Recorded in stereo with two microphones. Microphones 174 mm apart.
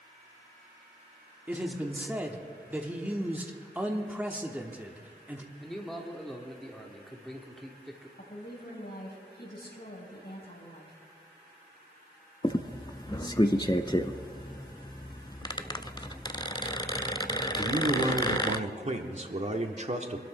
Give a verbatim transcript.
It has been said that he used unprecedented and... The new model alone of the army could bring complete victory. A believer in life, he destroyed the anti-life. Squeaky chair too. If you were learning of my acquaintance, would I entrust a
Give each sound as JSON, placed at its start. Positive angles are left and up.
{"t": 1.5, "sound": "a man speaking", "side_deg": -10, "distance_m": 0.9}
{"t": 5.6, "sound": "a man speaking", "side_deg": 0, "distance_m": 1.4}
{"t": 8.2, "sound": "a woman speaking", "side_deg": 70, "distance_m": 3.0}
{"t": 12.4, "sound": "a squeak", "side_deg": 25, "distance_m": 0.5}
{"t": 17.6, "sound": "a man speaking", "side_deg": -40, "distance_m": 0.9}